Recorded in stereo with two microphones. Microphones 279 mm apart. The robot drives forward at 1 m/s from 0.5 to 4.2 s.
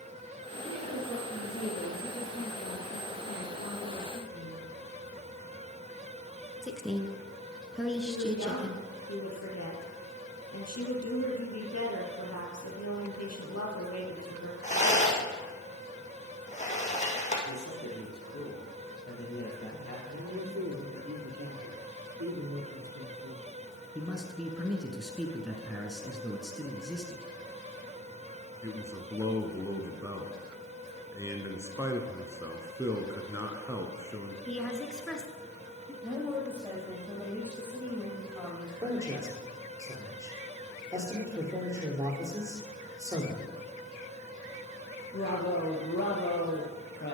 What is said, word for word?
sixteen. Police stew chicken. You would forget. And she would do her duty better, perhaps, if the only patient loved her waited to her. They said that he was cruel, and that he had done absolutely food that he became, even if it was food. He must be permitted to speak of that Paris as though it still existed. It was a blow world about, and in spite of himself, Phil could not help showing. He has expressed. No word was said until they reached the sitting room department. Furniture, size. Estimate for furniture of offices, so. Bravo, bravo.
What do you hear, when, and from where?
0.5 s a woman speaking: 20° left (ahead or behind), 6.5 m; by 4.6 s 35° left (ahead or behind), 3.5 m
6.6 s a woman speaking: centre (ahead or behind), 1.3 m
8.1 s a woman speaking: 60° left (ahead or behind), 2.5 m
14.6 s a rattle: 25° left (ahead or behind), 2.5 m
17.5 s a man speaking: 35° left (ahead or behind), 3.5 m
20.1 s a man speaking: 60° right (ahead or behind), 2 m
23.9 s a man speaking: centre (ahead or behind), 1.2 m
28.6 s a man speaking: 10° right (ahead or behind), 1.4 m
34.5 s a woman speaking: centre (ahead or behind), 1.5 m
36.0 s a woman speaking: 5° right (ahead or behind), 4.5 m
38.8 s a man speaking: 10° right (ahead or behind), 3.5 m
45.1 s a woman speaking: 40° left (ahead or behind), 2.5 m